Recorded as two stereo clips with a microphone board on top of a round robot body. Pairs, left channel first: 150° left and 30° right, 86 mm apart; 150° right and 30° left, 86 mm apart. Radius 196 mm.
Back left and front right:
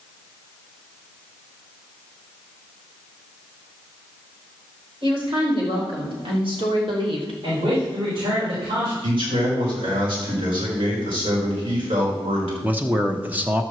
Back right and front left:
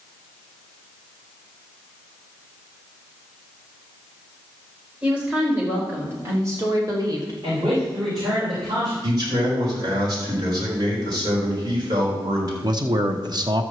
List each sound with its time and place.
5.0 s a woman speaking: 40° right, 4.5 m; by 7.3 s 5° right, 2.5 m
7.4 s a man speaking: 15° right, 5 m
9.0 s a man speaking: 15° right, 4.5 m
12.6 s a man speaking: 35° left, 1.1 m